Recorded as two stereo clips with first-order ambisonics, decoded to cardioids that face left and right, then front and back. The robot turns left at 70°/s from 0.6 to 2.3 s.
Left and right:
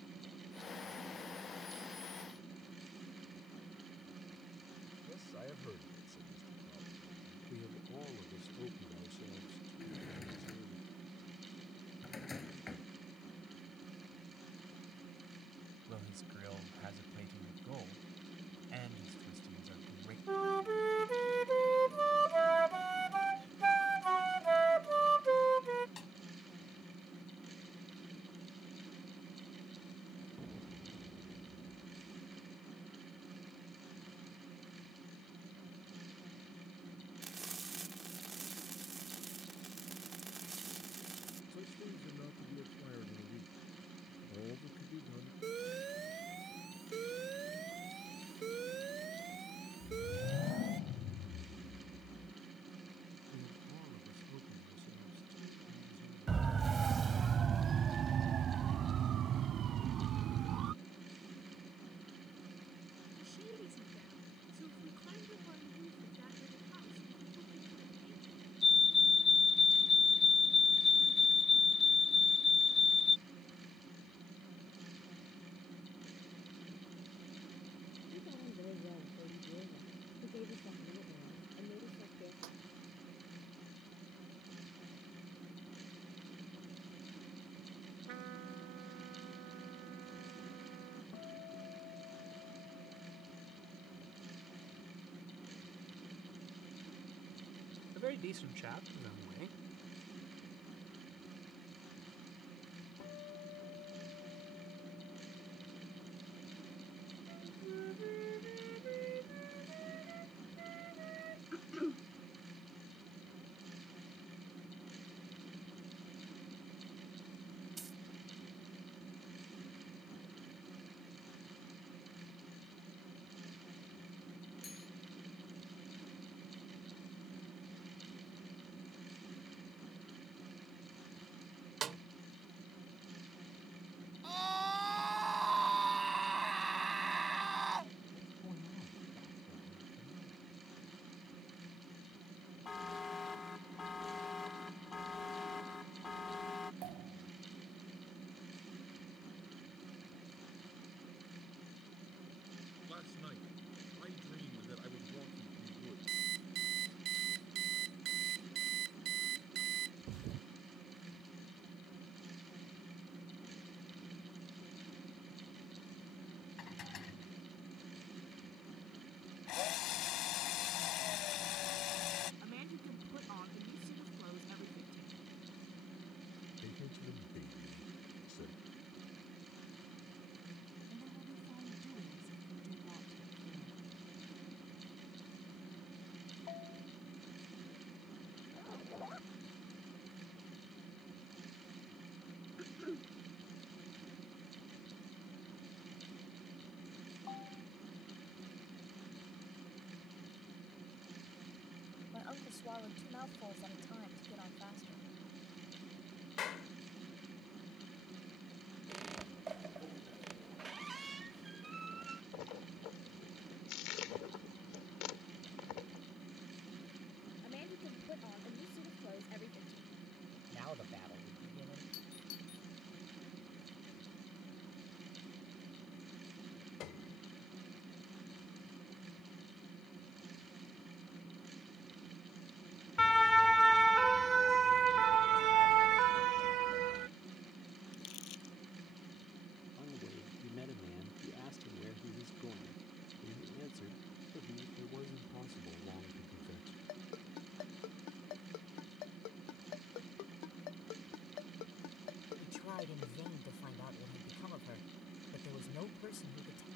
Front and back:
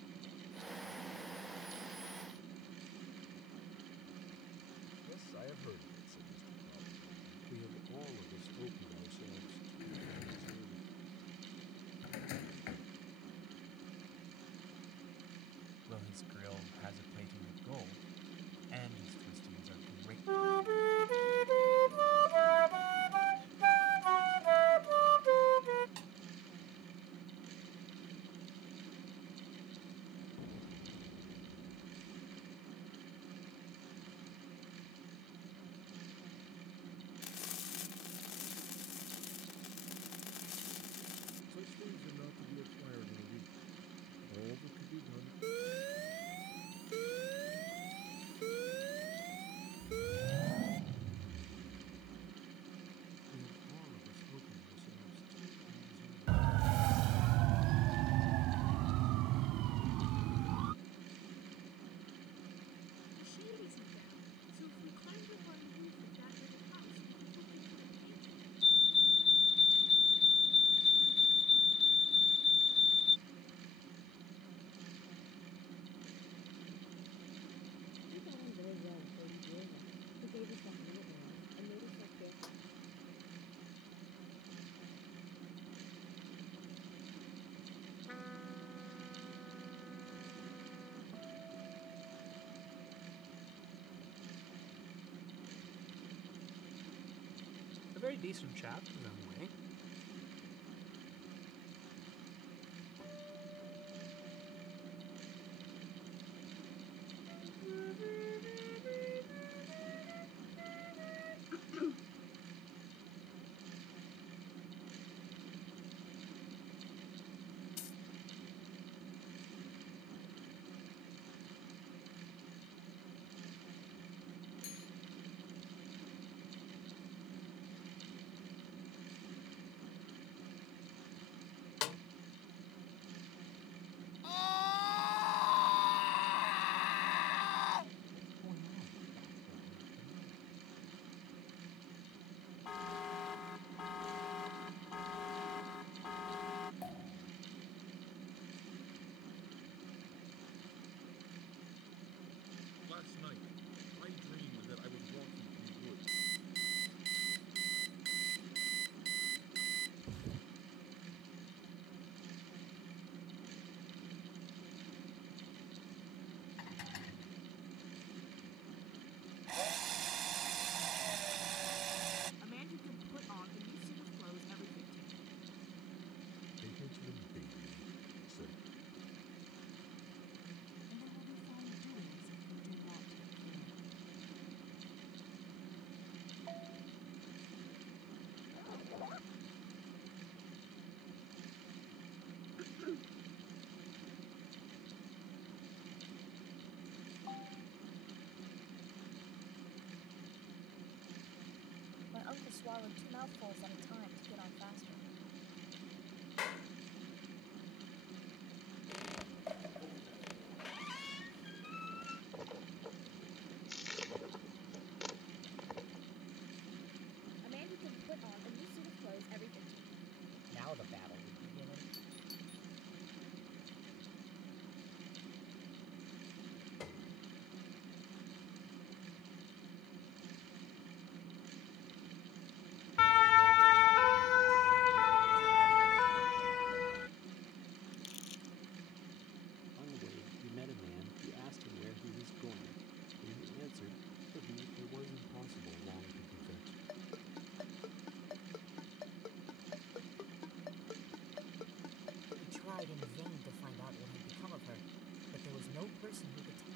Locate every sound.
5.0 s a man speaking: straight ahead
7.5 s a man speaking: 30° left
9.8 s a drawer: 10° left
15.9 s a man speaking: 135° right
20.3 s a flute: 165° right
26.0 s a snare drum: 160° left
30.4 s an explosion: 5° right
37.2 s frying: 25° right
41.5 s a man speaking: 155° left
45.4 s an alarm: 150° right
49.8 s a whoosh: 135° left
53.3 s a man speaking: 105° right
56.3 s a siren: 160° right; by 60.7 s 140° right
63.2 s a woman speaking: 15° right
68.6 s a fire alarm: 35° left
78.1 s a woman speaking: 25° left
82.4 s a snare drum: 75° right
88.0 s a trumpet: 85° right
91.1 s a guitar: 110° left
98.0 s a man speaking: 115° right
103.0 s a guitar: 75° left
107.3 s a flute: 130° right
111.5 s throat clearing: straight ahead
117.8 s a dropped coin: 15° right
124.6 s a chime: 15° left
131.8 s a snare drum: 30° right
134.2 s a scream: 15° right
138.1 s a man speaking: 170° left
142.7 s a buzzer: 25° left
146.8 s a pop: 70° right
152.9 s a man speaking: 170° right
156.1 s an alarm clock: 135° right
160.0 s a thud: 130° right
166.6 s dishes clattering: 30° left
169.5 s a drill: 130° left
172.4 s a woman speaking: 70° right
176.6 s a man speaking: 65° left
180.9 s a woman speaking: 20° right
186.5 s a bell: 125° left
188.5 s a zipper: 10° left
192.6 s throat clearing: 170° right
197.3 s a bell: 40° left
202.1 s a woman speaking: 175° left
206.4 s a clap: 35° left
208.9 s a squeak: 50° right
212.3 s a splash: 80° left
217.4 s a woman speaking: 150° left
220.5 s a man speaking: 145° right
221.9 s a doorbell: 85° left
226.8 s a piano: 55° left
233.0 s a siren: 5° left; by 237.1 s 65° right
237.9 s crumpling: 50° left
239.8 s a man speaking: 150° left
244.8 s a man speaking: 50° left
246.9 s a ringtone: 60° left
252.4 s a man speaking: 120° left